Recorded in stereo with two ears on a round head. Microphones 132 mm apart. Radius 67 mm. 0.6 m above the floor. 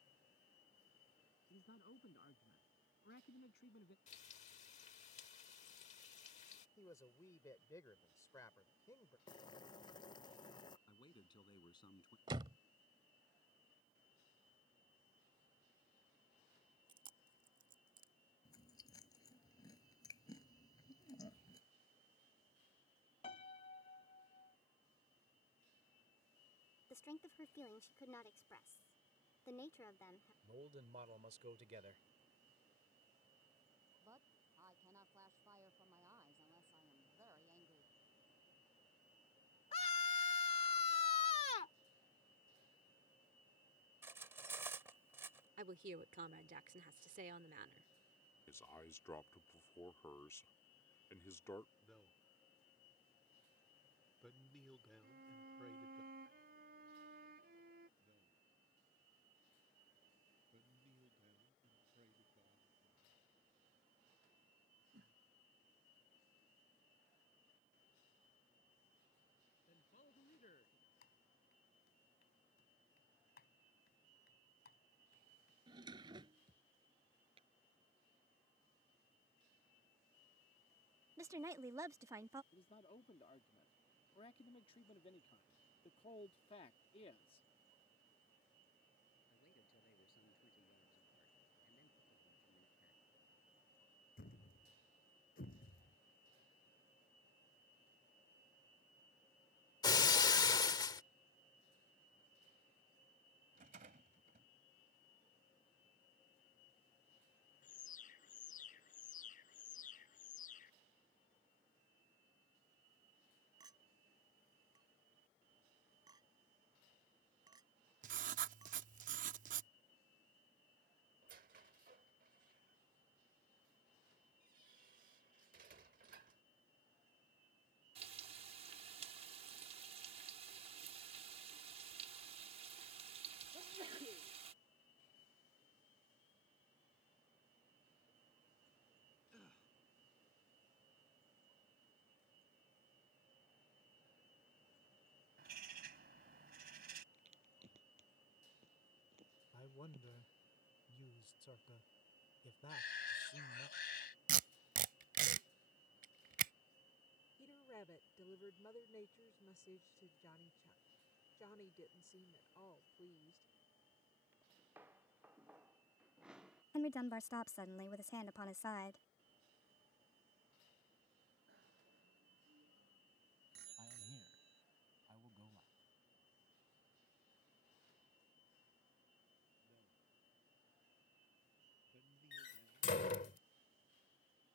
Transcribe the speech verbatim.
It is not open to argument or academic treatment of it. He was a wee bit bigger than Scrapper the Kingbird. I waited till they were some twenty. The strength of her feelings she could not express. The nature of them... Mold and model must go together. But I cannot flash fire from my eyes unless I am very angry. I will hear what Comrade Jackson has to say on the matter. His eyes dropped before hers, and his dark... No. But kneel down and pray to God. But kneel down and pray to God. Then follow the leader. Mister Knightley loves to find fault. It is not open to argument or academic treatment of any kind. The cold fact is... I waited till they were some twenty yards apart, and then put the bunch in I wonder, mused Circa, if that is soon enough. Peter Rabbit delivered Mother Nature's message to Johnny Chuck. Johnny didn't seem at all pleased. Henry Dunbar stopped suddenly with his hand upon his side. I am here. I will go out. No. But kneel down.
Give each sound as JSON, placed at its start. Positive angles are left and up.
{"t": 1.5, "sound": "a man speaking", "side_deg": 85}
{"t": 4.1, "sound": "frying", "side_deg": 50}
{"t": 6.8, "sound": "a man speaking", "side_deg": 20}
{"t": 9.3, "sound": "boiling", "side_deg": 30}
{"t": 10.9, "sound": "a man speaking", "side_deg": 30}
{"t": 12.3, "sound": "a door slam", "side_deg": -30}
{"t": 16.9, "sound": "chewing", "side_deg": -30}
{"t": 18.4, "sound": "chewing", "side_deg": 25}
{"t": 23.2, "sound": "a piano", "side_deg": 40}
{"t": 26.9, "sound": "a woman speaking", "side_deg": 20}
{"t": 30.4, "sound": "a man speaking", "side_deg": -45}
{"t": 34.0, "sound": "a woman speaking", "side_deg": -20}
{"t": 39.7, "sound": "a scream", "side_deg": 40}
{"t": 44.0, "sound": "cutlery clinking", "side_deg": -20}
{"t": 45.6, "sound": "a woman speaking", "side_deg": -55}
{"t": 48.5, "sound": "a man speaking", "side_deg": 15}
{"t": 51.8, "sound": "a man speaking", "side_deg": 0}
{"t": 55.0, "sound": "a violin", "side_deg": -70}
{"t": 58.0, "sound": "a man speaking", "side_deg": -40}
{"t": 64.9, "sound": "a whoosh", "side_deg": -85}
{"t": 69.7, "sound": "a man speaking", "side_deg": 50}
{"t": 71.0, "sound": "typing on a keyboard", "side_deg": 75}
{"t": 75.7, "sound": "a drawer", "side_deg": -35}
{"t": 77.4, "sound": "tapping", "side_deg": -35}
{"t": 81.2, "sound": "a woman speaking", "side_deg": -20}
{"t": 82.5, "sound": "a man speaking", "side_deg": 35}
{"t": 89.3, "sound": "a man speaking", "side_deg": 65}
{"t": 94.2, "sound": "a thud", "side_deg": 70}
{"t": 99.8, "sound": "breaking glass", "side_deg": 25}
{"t": 103.5, "sound": "a rattle", "side_deg": -50}
{"t": 107.6, "sound": "an alarm", "side_deg": 60}
{"t": 113.6, "sound": "a clink", "side_deg": -30}
{"t": 118.0, "sound": "writing", "side_deg": -55}
{"t": 121.2, "sound": "a squeak", "side_deg": -55}
{"t": 128.0, "sound": "frying", "side_deg": -45}
{"t": 133.5, "sound": "a sneeze", "side_deg": -35}
{"t": 139.3, "sound": "a gasp", "side_deg": 5}
{"t": 145.4, "sound": "a bird", "side_deg": -75}
{"t": 147.1, "sound": "a crack", "side_deg": -45}
{"t": 149.5, "sound": "a man speaking", "side_deg": 35}
{"t": 152.7, "sound": "a shout", "side_deg": 65}
{"t": 154.3, "sound": "tape being pulled", "side_deg": -60}
{"t": 157.4, "sound": "a woman speaking", "side_deg": 20}
{"t": 164.3, "sound": "footsteps", "side_deg": -15}
{"t": 166.7, "sound": "a woman speaking", "side_deg": 20}
{"t": 171.5, "sound": "a bicycle bell", "side_deg": -75}
{"t": 173.8, "sound": "a man speaking", "side_deg": -30}
{"t": 179.6, "sound": "a man speaking", "side_deg": -70}
{"t": 182.3, "sound": "a door slam", "side_deg": 55}